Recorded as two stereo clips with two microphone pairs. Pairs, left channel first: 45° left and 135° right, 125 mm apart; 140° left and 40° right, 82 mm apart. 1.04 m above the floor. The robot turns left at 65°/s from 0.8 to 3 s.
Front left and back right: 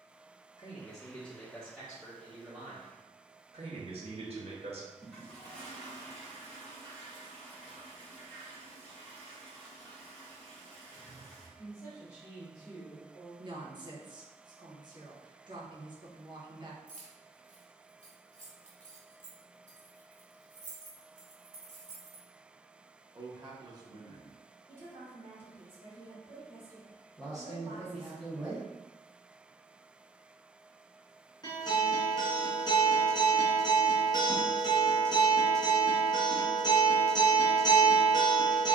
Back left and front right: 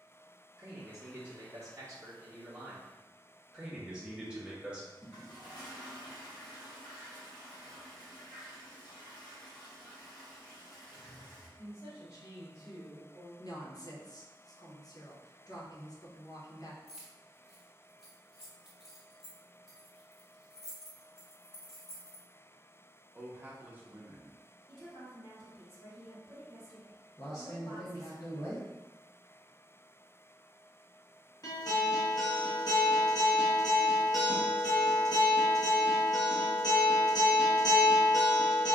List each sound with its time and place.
0.6 s a man speaking: 15° left, 0.8 m; by 2.9 s 120° right, 0.8 m
3.5 s a man speaking: 115° right, 1.0 m
5.0 s a toilet flushing: 125° left, 1.6 m
11.6 s a man speaking: 90° left, 1.5 m
13.4 s a woman speaking: 175° left, 0.7 m
16.9 s keys jangling: 120° right, 0.9 m
23.1 s a man speaking: 95° right, 0.7 m
24.7 s a woman speaking: 115° left, 1.7 m
27.2 s a man speaking: 145° left, 0.7 m
31.4 s a guitar: 105° left, 0.9 m